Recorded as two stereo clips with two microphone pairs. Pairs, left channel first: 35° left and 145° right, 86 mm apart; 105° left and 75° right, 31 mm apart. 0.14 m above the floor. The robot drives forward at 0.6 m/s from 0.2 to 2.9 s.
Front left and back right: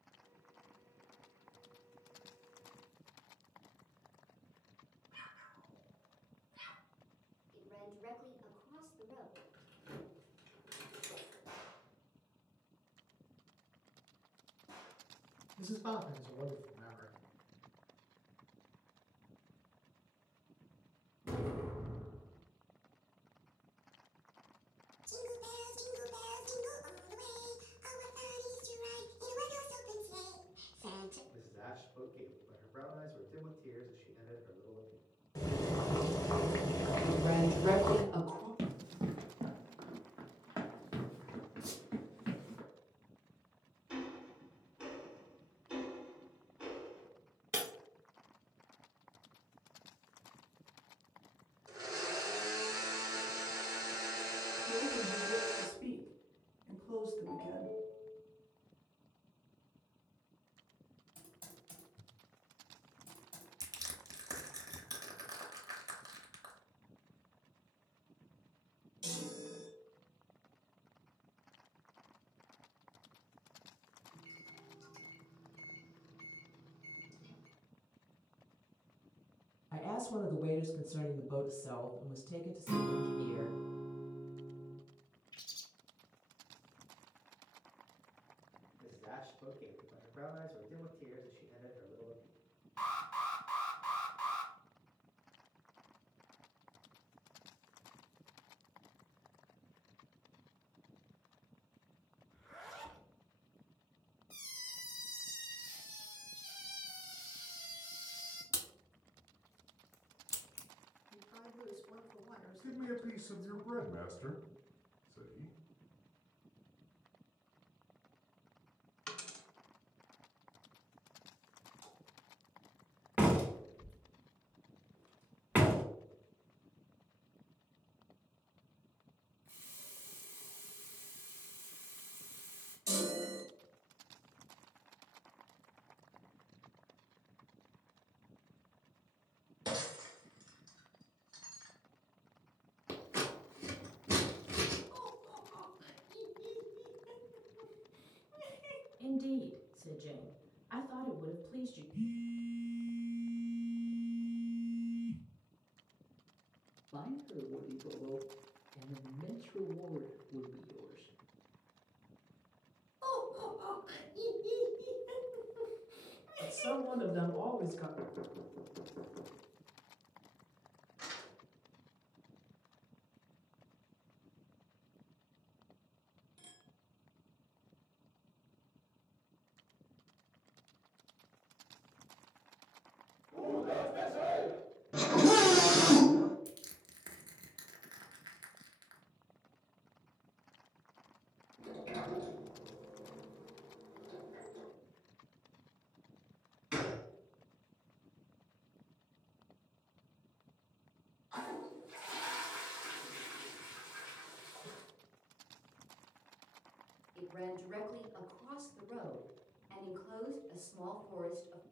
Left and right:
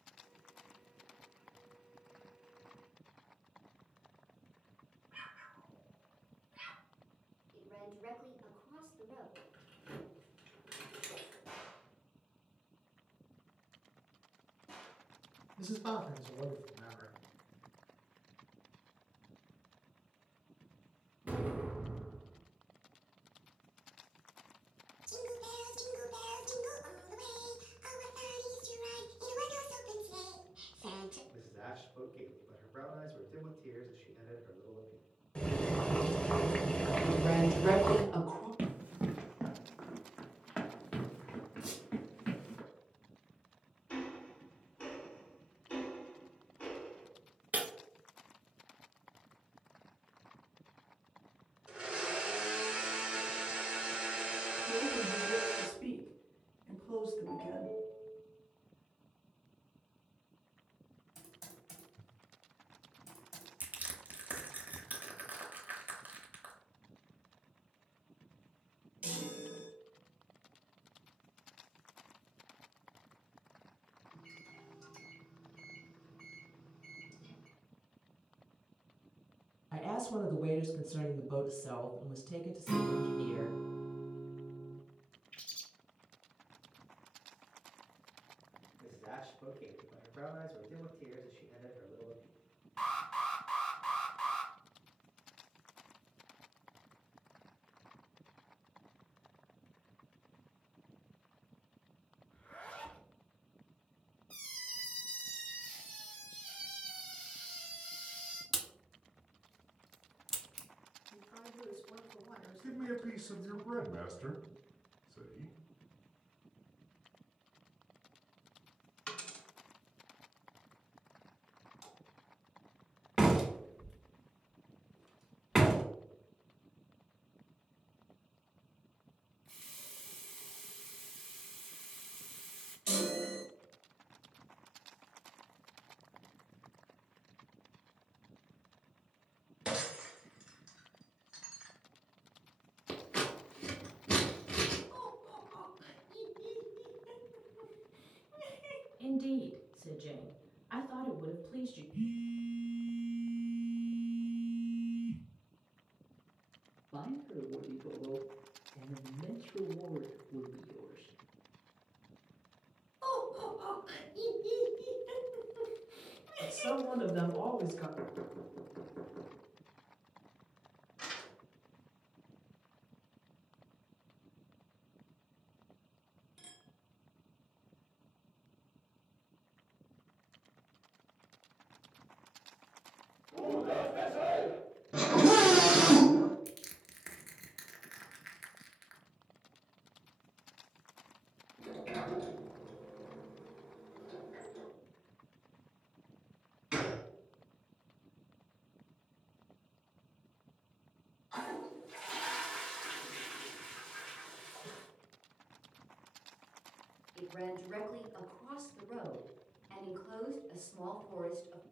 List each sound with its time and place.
5.1 s an explosion: 120° right, 0.7 m
7.5 s a woman speaking: 100° right, 1.2 m
9.3 s keys jangling: 140° right, 1.4 m
11.4 s a gunshot: 175° left, 1.1 m
15.6 s a man speaking: 155° right, 1.1 m
21.3 s an explosion: 90° right, 0.9 m
25.1 s singing: 110° right, 0.7 m
31.3 s a man speaking: 155° left, 1.7 m
35.4 s boiling: 75° left, 0.7 m
37.0 s a woman speaking: 165° right, 1.7 m
38.6 s running footsteps: 95° right, 0.7 m; by 42.6 s 155° left, 2 m
41.6 s a squeak: 140° right, 1.3 m
43.9 s ticking: 140° left, 0.8 m
47.5 s breaking glass: 90° right, 1.0 m
51.7 s a blender: 125° right, 1.1 m
54.7 s a woman speaking: 145° right, 1.9 m
57.3 s a ringtone: 145° left, 1.6 m
61.1 s typing on a keyboard: 155° right, 1.6 m
63.6 s crushing: 100° right, 0.7 m
69.0 s a chime: 115° right, 1.1 m
74.1 s a microwave: 175° right, 1.4 m
79.7 s a woman speaking: 50° left, 1.1 m
82.7 s a guitar: straight behind, 1.1 m
85.3 s a bird: 65° left, 0.5 m
88.8 s a man speaking: 115° right, 1.2 m
92.8 s an alarm: 95° left, 0.8 m
102.3 s a zipper: 125° left, 0.5 m
104.3 s a squeak: 155° left, 1.4 m
108.5 s a crack: 25° left, 0.5 m
111.1 s a woman speaking: 125° left, 1.3 m
112.6 s a man speaking: 25° left, 1.1 m
119.1 s a dropped coin: 110° left, 0.7 m
121.8 s a splash: 140° right, 0.9 m
123.2 s a door slam: 130° right, 0.7 m
129.4 s a running tap: straight behind, 0.8 m
132.9 s a chime: 175° left, 1.1 m
139.7 s breaking glass: 135° right, 0.9 m
142.9 s scissors: 160° left, 0.9 m
144.9 s laughter: 125° left, 1.2 m
149.0 s a woman speaking: 115° right, 1.5 m
151.9 s a phone buzzing: 100° right, 0.9 m
156.9 s a man speaking: 65° right, 1.3 m
163.0 s laughter: 165° right, 1.9 m
166.4 s a woman speaking: 165° left, 1.8 m
168.0 s knocking: 170° right, 1.3 m
171.0 s crumpling: 160° left, 1.9 m
176.4 s a clink: 160° right, 1.3 m
183.3 s a shout: 110° right, 1.2 m
184.9 s a scream: 70° right, 1.2 m
186.4 s crushing: 165° right, 0.5 m
191.6 s a sliding door: 170° right, 1.3 m
196.7 s a gunshot: 85° right, 1.3 m
201.3 s a toilet flushing: 150° left, 1.0 m
207.2 s a woman speaking: 160° left, 1.9 m